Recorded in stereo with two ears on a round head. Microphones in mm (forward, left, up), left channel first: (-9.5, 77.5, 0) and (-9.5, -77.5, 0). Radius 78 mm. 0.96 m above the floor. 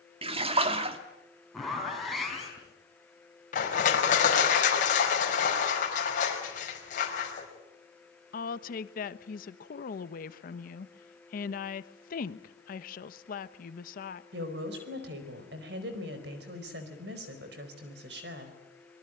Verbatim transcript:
I'll take that piece of coral away from you, and I think I shall slap you beside. He arose from the table and handed me a daintily scented missive addressed to Missus Shadd.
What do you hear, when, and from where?
0.2 s a splash: 35° right (ahead or behind), 1.7 m
1.5 s a zipper: centre (ahead or behind), 5 m
3.5 s crushing: 50° left (ahead or behind), 5 m
8.3 s a woman speaking: 50° left (ahead or behind), 1.1 m
14.3 s a woman speaking: 65° right (ahead or behind), 4.5 m